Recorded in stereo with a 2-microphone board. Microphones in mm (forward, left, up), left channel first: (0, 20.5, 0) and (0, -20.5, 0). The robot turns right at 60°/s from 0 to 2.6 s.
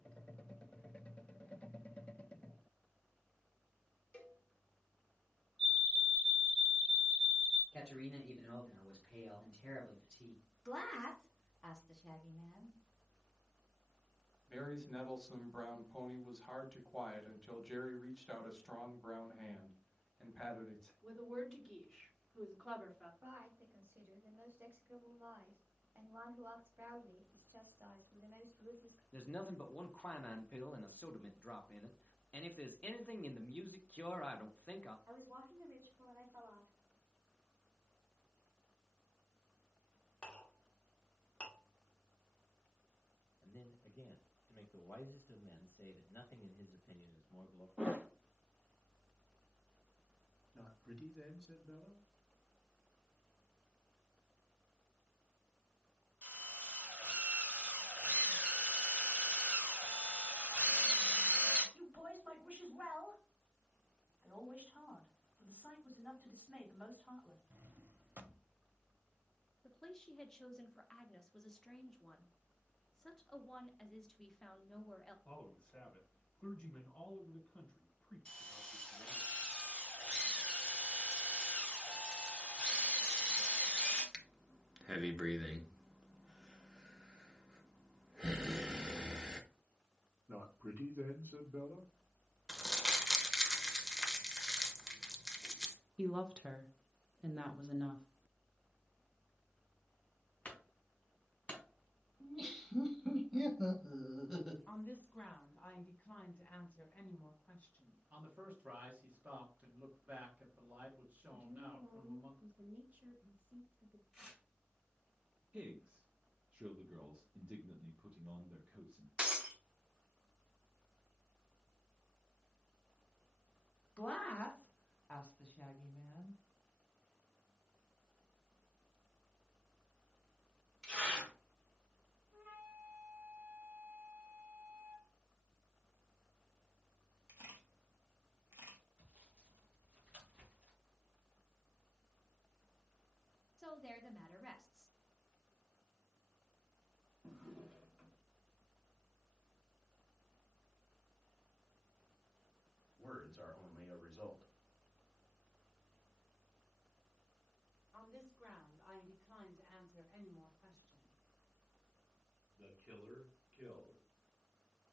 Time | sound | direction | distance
4.1 | a cowbell | 30° left (ahead or behind) | 1.1 m
5.6 | a fire alarm | centre (ahead or behind) | 2.0 m
7.7 | a man speaking | 15° left (ahead or behind) | 1.9 m
10.7 | a woman speaking | 15° left (ahead or behind) | 1.1 m
14.5 | a man speaking | 5° left (ahead or behind) | 1.2 m
21.0 | a woman speaking | 5° left (ahead or behind) | 2.5 m
23.2 | a woman speaking | 65° right (ahead or behind) | 1.3 m
29.1 | a man speaking | 35° left (ahead or behind) | 0.7 m
35.1 | a woman speaking | 85° right | 1.6 m
40.2 | a clink | 25° left (ahead or behind) | 1.3 m
43.4 | a man speaking | 65° left (ahead or behind) | 0.9 m
47.8 | a thud | 20° right (ahead or behind) | 2 m
50.5 | a man speaking | 5° right (ahead or behind) | 0.9 m
56.2 | a drill | 35° right (ahead or behind) | 2.5 m
61.7 | a woman speaking | 30° right (ahead or behind) | 3 m
67.5 | a drawer | 45° right (ahead or behind) | 0.6 m
69.6 | a woman speaking | 10° left (ahead or behind) | 0.7 m
75.2 | a man speaking | 30° left (ahead or behind) | 1.2 m
78.2 | a drill | 20° left (ahead or behind) | 2.5 m
84.1 | breathing | 20° right (ahead or behind) | 0.6 m
90.3 | a man speaking | 45° right (ahead or behind) | 1.6 m
92.5 | crumpling | 10° right (ahead or behind) | 0.8 m
96.0 | a woman speaking | 20° right (ahead or behind) | 0.5 m
100.5 | a clunk | 40° left (ahead or behind) | 1.5 m
102.2 | laughter | 10° right (ahead or behind) | 1.1 m
104.7 | a woman speaking | 40° left (ahead or behind) | 1.5 m
108.1 | a man speaking | 40° right (ahead or behind) | 1.7 m
111.3 | a woman speaking | 40° right (ahead or behind) | 0.7 m
114.1 | tearing paper | 5° right (ahead or behind) | 3 m
115.5 | a man speaking | 40° right (ahead or behind) | 0.7 m
119.2 | breaking glass | 25° right (ahead or behind) | 1.1 m
124.0 | a woman speaking | 30° left (ahead or behind) | 0.8 m
130.8 | tearing paper | centre (ahead or behind) | 2.5 m
132.3 | a flute | 40° right (ahead or behind) | 1.1 m
137.3 | a camera shutter | 70° right (ahead or behind) | 1.3 m
139.0 | sawing | 30° right (ahead or behind) | 1.8 m
143.6 | a woman speaking | 5° left (ahead or behind) | 0.7 m
147.2 | a drawer | 20° right (ahead or behind) | 1.1 m
153.0 | a man speaking | centre (ahead or behind) | 3 m
157.9 | a woman speaking | 10° right (ahead or behind) | 3 m
162.6 | a man speaking | 25° right (ahead or behind) | 1.9 m